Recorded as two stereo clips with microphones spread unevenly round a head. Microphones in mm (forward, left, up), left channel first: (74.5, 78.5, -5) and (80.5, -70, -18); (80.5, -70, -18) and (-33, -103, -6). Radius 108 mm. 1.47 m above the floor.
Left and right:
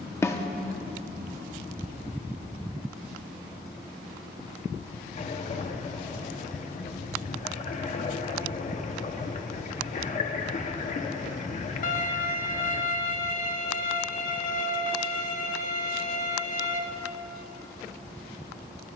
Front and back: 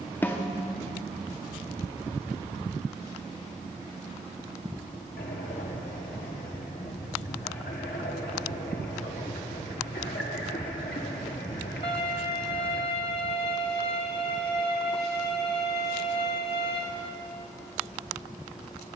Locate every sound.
0.2 s a snare drum: 80° left, 1.0 m
5.2 s breathing: 55° left, 1.1 m
11.8 s a violin: 75° left, 1.1 m